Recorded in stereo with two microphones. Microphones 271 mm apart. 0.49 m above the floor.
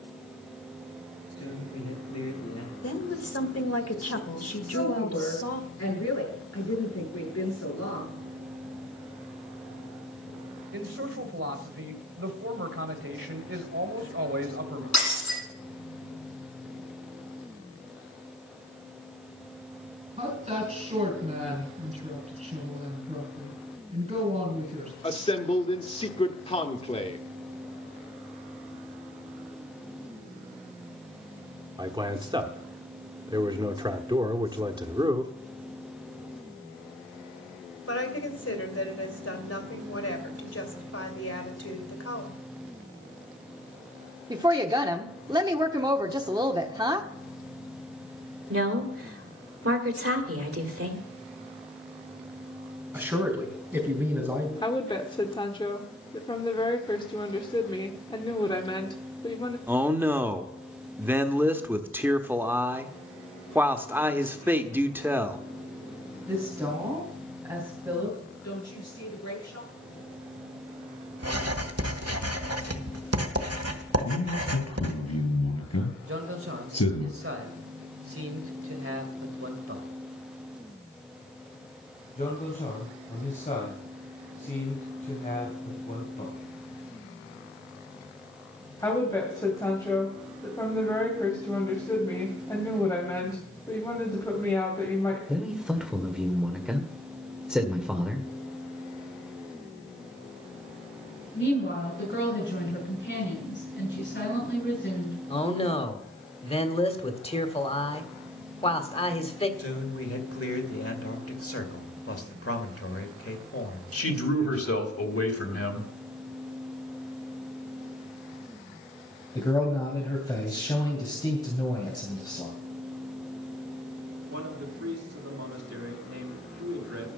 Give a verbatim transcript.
Then with something like a chuckle, she drew out a soft... And really, I didn't think we'd been so long. In social philosophy, the former connotation is almost always upper. Cut that short, man, interrupted Chamberlain abruptly, and go on with your... Assembled in secret conclave. I glanced up. There was no trap door which led to the roof. But I can consider that it has done nothing whatever to justify the attitude of the column. Before you gun him, let me work him over just a little bit, huh? No. Margaret's happy, I do think. Assuredly, if you mean as I... I would bet, said Sancho, that from the very first you understood me and knew what I meant. But you wanted... Oh no. Then list with tearful eye, whilst I his fate do tell. This doll? Asked Philip. Don't you see the brake shop? John Valjean, inside, seemed to have but one thought. John Valjean, on his side, seemed to have but one thought. I would bet, said Sancho, that from the very first you understood me and knew what I meant, but you wanted to put me out that you might... Very thoughtful of you, Monica, said my father. Meanwhile, the girl had joined her companions, and she silently resumed. Oh no, Van List with tearful eye, whilst I his fate... Soon we had cleared the Antarctic Circle, plus the promontory of Cape Horn. She drew herself away from him. The girl nodded her face, showing distinct annoyance and dislike. One of the priests of the monastery named Huildred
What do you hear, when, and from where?
1.4 s a man speaking: 70° left (ahead or behind), 7 m
2.8 s a woman speaking: 60° left (ahead or behind), 1.7 m
4.7 s a woman speaking: 70° left (ahead or behind), 8.5 m
10.7 s a man speaking: 55° right (ahead or behind), 1.8 m
14.9 s breaking glass: 90° left, 9 m
20.2 s a woman speaking: 25° right (ahead or behind), 5.5 m
25.0 s a man speaking: 20° left (ahead or behind), 1.0 m
31.8 s a man speaking: 15° right (ahead or behind), 1.1 m
37.9 s a woman speaking: 60° left (ahead or behind), 2.5 m
44.3 s a woman speaking: 15° right (ahead or behind), 1.1 m
48.5 s a woman speaking: 55° right (ahead or behind), 2 m
52.9 s a man speaking: 10° right (ahead or behind), 4.5 m
54.6 s a woman speaking: 15° left (ahead or behind), 1.1 m
59.7 s a man speaking: 10° right (ahead or behind), 0.9 m
66.3 s a woman speaking: 10° right (ahead or behind), 4 m
68.4 s a woman speaking: 75° left (ahead or behind), 7 m
71.2 s writing: 60° right (ahead or behind), 1.4 m
74.0 s a man speaking: 70° left (ahead or behind), 4 m
76.1 s a man speaking: 55° right (ahead or behind), 2.5 m
82.2 s a man speaking: 30° left (ahead or behind), 2.5 m
88.8 s a woman speaking: 10° left (ahead or behind), 2.5 m
95.3 s a man speaking: 5° right (ahead or behind), 1.5 m
101.3 s a woman speaking: 45° left (ahead or behind), 6.5 m
105.3 s a man speaking: 20° left (ahead or behind), 1.4 m
109.6 s a man speaking: 55° left (ahead or behind), 2.5 m
113.9 s a man speaking: 60° left (ahead or behind), 2 m
119.3 s a man speaking: 15° left (ahead or behind), 2.5 m
124.3 s a man speaking: 70° right (ahead or behind), 3.5 m